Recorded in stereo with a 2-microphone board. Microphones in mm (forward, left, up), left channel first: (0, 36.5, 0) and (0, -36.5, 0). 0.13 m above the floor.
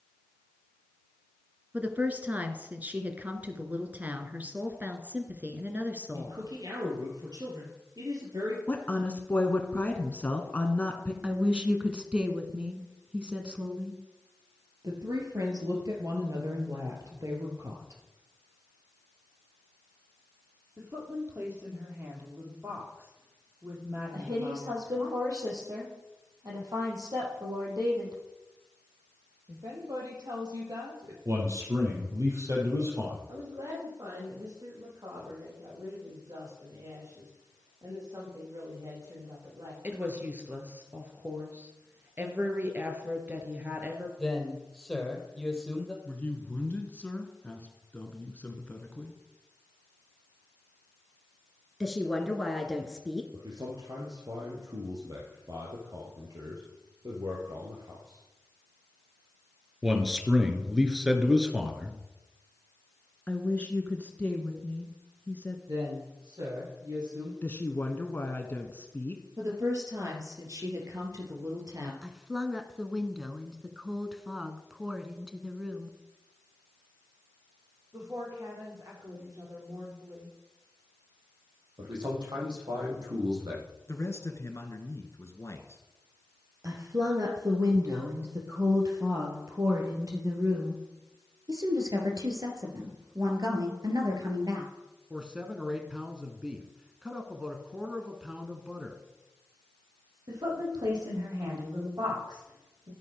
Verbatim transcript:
For the first time since she had come to the little town, her soul found sympathy in another soul. Cooking arrowroot for children. It is very... What honest boy would pride himself on not... I wish you could stay with me, he said slowly. The three friends looked at one another and laughed. They were caught. The footman placed in her hand a little box with Madame a hideous husband for her sister, and a fine step for Lord David. If anybody tells you that... One spring, Leaf said to his father, I was glad to find that Mister Micawber had got rid of his dust and ashes, and that something really had turned up at last. It was useless, of course. Every effort that he had ever... Then, sir, you assume that... Were you wounded, sir? Asked W sympathetically. Does she wonder why I don't speak? We sometimes find tools left by the carpenters that worked on the house. One spring, Leaf said to his father, I wish you could stay with me, he said. Then, sir, you assume... Does she wonder why I don't speak? For the first time since she had come to the little town, I flung up the window and the cold fog poured into the room. The four cabins echoed each other mournfully. But we sometimes find tools left. The rest of him underneath was white. I flung up the window and the cold fog poured into the room. You soon discovered two sets of them, one going, another coming back. For seven or eight pounds of beef, cut up about a quarter of a pound of butter. The footman placed in her hand a little box.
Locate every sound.
1.7 s a woman speaking: 25° right (ahead or behind), 1.7 m
6.1 s a man speaking: 60° right (ahead or behind), 4 m
8.7 s a woman speaking: 20° left (ahead or behind), 1.4 m
11.2 s a woman speaking: 15° right (ahead or behind), 1.4 m
14.8 s a woman speaking: 50° right (ahead or behind), 3.5 m
20.8 s a woman speaking: 30° right (ahead or behind), 4 m
24.1 s a woman speaking: 55° right (ahead or behind), 4.5 m
29.5 s a woman speaking: 65° right (ahead or behind), 4.5 m
31.2 s a man speaking: 45° right (ahead or behind), 4.5 m
33.3 s a woman speaking: 60° right (ahead or behind), 7.5 m
39.8 s a woman speaking: 25° right (ahead or behind), 3 m
44.2 s a man speaking: 5° left (ahead or behind), 3.5 m
46.0 s a man speaking: 20° left (ahead or behind), 2.0 m
51.8 s a woman speaking: centre (ahead or behind), 1.5 m
53.3 s a man speaking: 60° right (ahead or behind), 3 m
59.8 s a man speaking: 10° right (ahead or behind), 1.7 m
63.3 s a woman speaking: 20° left (ahead or behind), 1.6 m
65.7 s a man speaking: 75° right (ahead or behind), 7.5 m
67.4 s a woman speaking: 30° left (ahead or behind), 1.2 m
69.4 s a woman speaking: 45° right (ahead or behind), 3 m
72.0 s a woman speaking: 10° right (ahead or behind), 1.0 m
77.9 s a woman speaking: 50° right (ahead or behind), 6 m
81.8 s a man speaking: 75° right (ahead or behind), 5 m
83.9 s a man speaking: 45° left (ahead or behind), 1.5 m
86.6 s a woman speaking: 45° right (ahead or behind), 2.5 m
91.5 s a woman speaking: 55° right (ahead or behind), 3 m
95.1 s a man speaking: 10° right (ahead or behind), 1.5 m
100.3 s a woman speaking: 65° right (ahead or behind), 6.5 m